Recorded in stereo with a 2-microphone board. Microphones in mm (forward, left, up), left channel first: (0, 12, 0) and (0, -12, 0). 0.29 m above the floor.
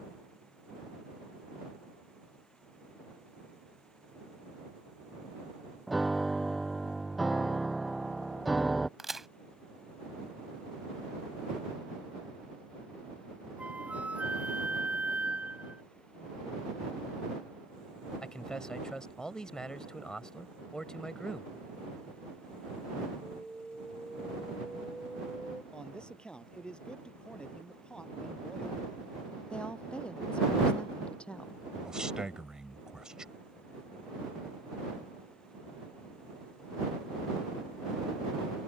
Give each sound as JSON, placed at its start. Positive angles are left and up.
{"t": 5.9, "sound": "a piano", "side_deg": 0}
{"t": 9.0, "sound": "a crack", "side_deg": -10}
{"t": 13.6, "sound": "a flute", "side_deg": -75}
{"t": 18.2, "sound": "a man speaking", "side_deg": 30}
{"t": 23.2, "sound": "an alarm", "side_deg": -15}
{"t": 25.7, "sound": "a man speaking", "side_deg": 40}
{"t": 29.5, "sound": "a woman speaking", "side_deg": 45}
{"t": 31.9, "sound": "a man speaking", "side_deg": -30}